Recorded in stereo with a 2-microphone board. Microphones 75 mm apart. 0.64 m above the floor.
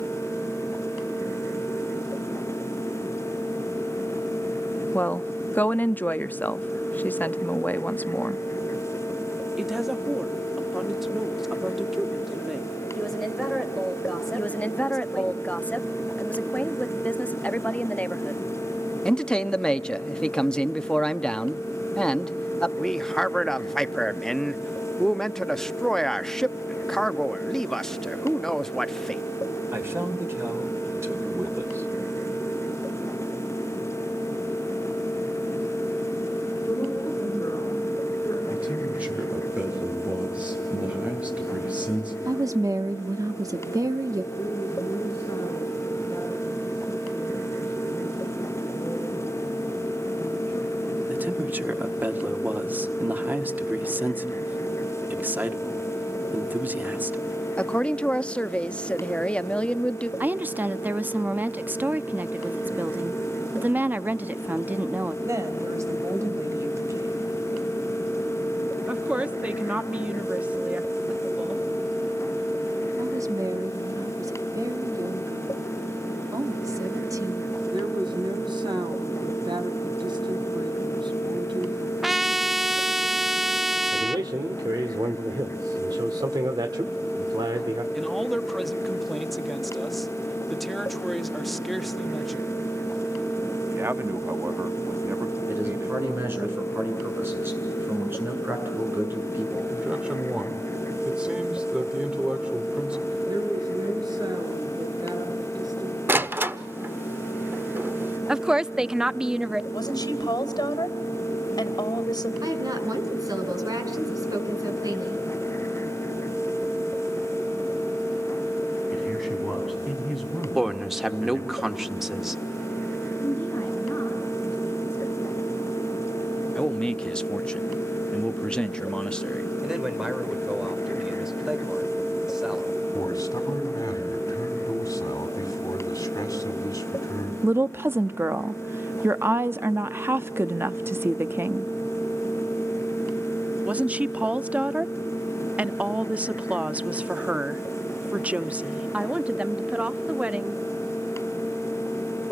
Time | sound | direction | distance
4.9 | a woman speaking | 25° left (ahead or behind) | 0.5 m
9.6 | a woman speaking | 5° right (ahead or behind) | 0.8 m
12.9 | a woman speaking | centre (ahead or behind) | 2.5 m
14.3 | a woman speaking | 20° left (ahead or behind) | 0.6 m
19.1 | a man speaking | 10° left (ahead or behind) | 0.7 m
22.8 | a man speaking | 5° left (ahead or behind) | 0.6 m
29.7 | a man speaking | 35° right (ahead or behind) | 2.5 m
36.6 | a woman speaking | 40° left (ahead or behind) | 7 m
38.5 | a man speaking | 15° right (ahead or behind) | 10 m
42.2 | a woman speaking | 45° right (ahead or behind) | 1.0 m
44.3 | a woman speaking | 25° left (ahead or behind) | 7 m
51.1 | a man speaking | 25° right (ahead or behind) | 1.6 m
57.6 | a woman speaking | 15° left (ahead or behind) | 0.6 m
60.2 | a woman speaking | 25° right (ahead or behind) | 0.6 m
65.2 | a woman speaking | 40° right (ahead or behind) | 4.5 m
68.9 | a woman speaking | 20° right (ahead or behind) | 1.1 m
73.0 | a woman speaking | 45° right (ahead or behind) | 1.4 m
77.7 | a woman speaking | 85° right | 4 m
82.0 | a trumpet | 5° right (ahead or behind) | 0.6 m
83.9 | a man speaking | 65° right (ahead or behind) | 1.6 m
87.9 | a man speaking | centre (ahead or behind) | 1.2 m
93.7 | a man speaking | 30° right (ahead or behind) | 0.7 m
95.5 | a man speaking | 30° right (ahead or behind) | 8.5 m
99.7 | a man speaking | 15° right (ahead or behind) | 2 m
103.3 | a woman speaking | 60° right (ahead or behind) | 9.5 m
106.1 | a door slam | 30° right (ahead or behind) | 0.9 m
108.3 | a woman speaking | 10° right (ahead or behind) | 0.5 m
109.7 | a woman speaking | 60° left (ahead or behind) | 3 m
112.4 | a woman speaking | 55° right (ahead or behind) | 6 m
118.9 | a man speaking | centre (ahead or behind) | 5 m
120.5 | a woman speaking | 5° right (ahead or behind) | 1.5 m
123.2 | a woman speaking | 25° left (ahead or behind) | 8.5 m
126.5 | a man speaking | 15° left (ahead or behind) | 0.7 m
129.6 | a man speaking | 10° right (ahead or behind) | 2.5 m
132.9 | a man speaking | 45° left (ahead or behind) | 5.5 m
137.4 | a woman speaking | 30° right (ahead or behind) | 0.7 m
143.6 | a woman speaking | 20° right (ahead or behind) | 0.7 m
148.9 | a woman speaking | 15° right (ahead or behind) | 0.6 m